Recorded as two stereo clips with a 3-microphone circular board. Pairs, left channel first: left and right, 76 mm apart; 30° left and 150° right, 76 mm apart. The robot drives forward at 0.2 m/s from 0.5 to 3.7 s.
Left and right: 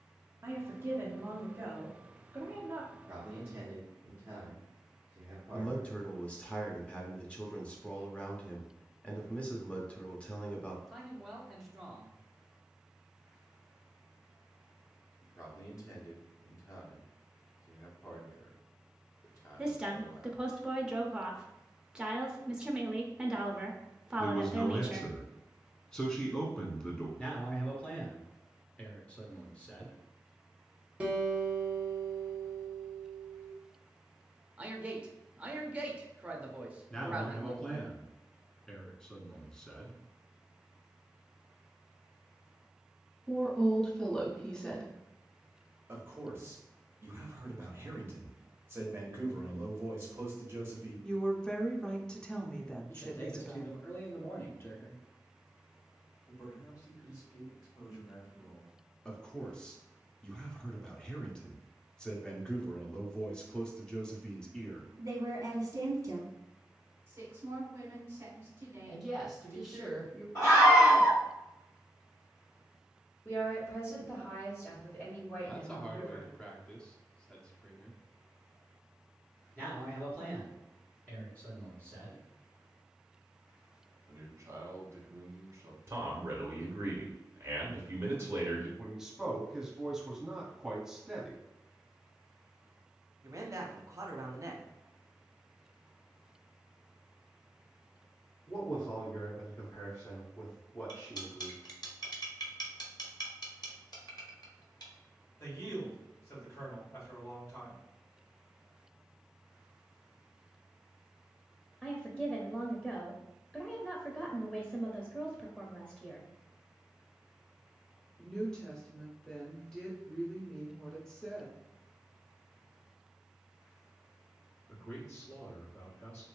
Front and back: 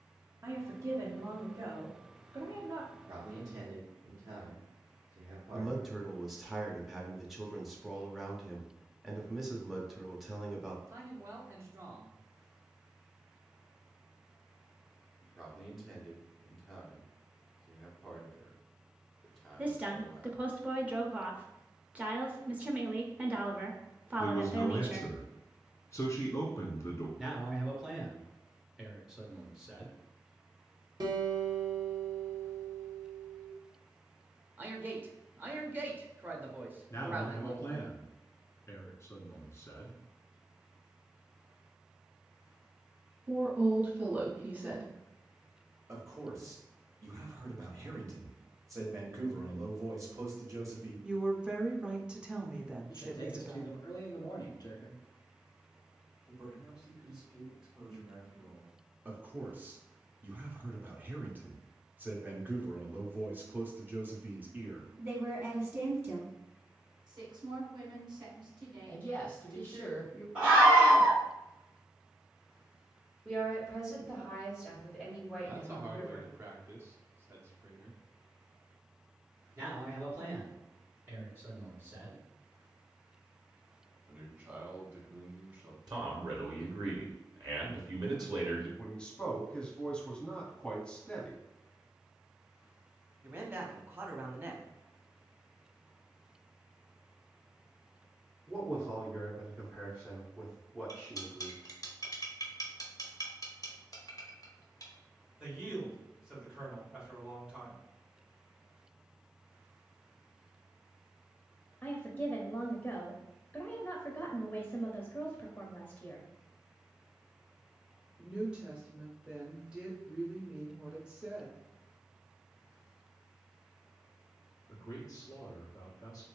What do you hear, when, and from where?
0.4 s a woman speaking: 130° right, 0.9 m; by 2.8 s 150° right, 1.2 m
2.9 s a man speaking: 155° right, 0.8 m; by 6.0 s 160° right, 1.0 m
5.5 s a man speaking: 125° left, 0.6 m
10.9 s a man speaking: 175° left, 1.0 m
15.2 s a man speaking: 115° left, 1.0 m
19.6 s a woman speaking: 150° right, 0.5 m
24.2 s a man speaking: 25° left, 0.9 m
27.2 s a man speaking: 135° left, 0.8 m
31.0 s a guitar: 165° right, 0.9 m
34.6 s a man speaking: 145° right, 0.6 m
36.9 s a man speaking: 20° left, 0.9 m
43.3 s a woman speaking: 160° left, 0.6 m
45.9 s a man speaking: 135° right, 1.2 m
51.0 s a woman speaking: 150° left, 0.5 m
52.9 s a man speaking: 40° left, 1.1 m
56.3 s a man speaking: 130° left, 1.9 m
59.0 s a man speaking: 160° left, 0.8 m
65.0 s a woman speaking: 105° right, 1.1 m
67.1 s a woman speaking: 150° right, 1.7 m
68.9 s a woman speaking: 20° left, 1.2 m
70.3 s a scream: 135° left, 1.7 m
73.2 s a woman speaking: 125° left, 1.6 m
75.4 s a man speaking: 165° left, 0.8 m
79.5 s a man speaking: 155° left, 1.9 m
84.1 s a man speaking: 105° right, 1.0 m
85.9 s a man speaking: 145° right, 1.5 m
88.8 s a man speaking: 20° right, 0.7 m
93.2 s a man speaking: 100° right, 0.8 m
98.5 s a man speaking: 140° left, 1.1 m
100.9 s cutlery clinking: 70° left, 0.8 m
105.4 s a man speaking: 130° left, 1.9 m
111.8 s a woman speaking: 40° left, 0.6 m
118.2 s a woman speaking: 155° left, 0.7 m
124.7 s a man speaking: 45° left, 1.3 m